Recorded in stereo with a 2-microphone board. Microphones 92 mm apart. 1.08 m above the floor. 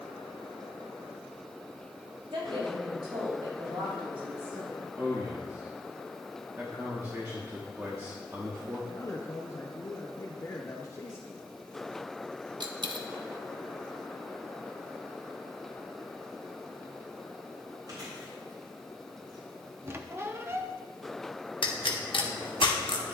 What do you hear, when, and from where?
2.3 s a woman speaking: 70° right (ahead or behind), 2.5 m; by 4.8 s 80° right, 4 m
5.0 s a man speaking: 30° right (ahead or behind), 1.1 m
8.9 s a man speaking: 35° left (ahead or behind), 1.4 m
12.6 s a dropped coin: 55° right (ahead or behind), 0.7 m
17.9 s chewing: 45° right (ahead or behind), 4.5 m
19.9 s a squeak: 25° right (ahead or behind), 0.6 m
21.6 s a pop: 65° left (ahead or behind), 0.9 m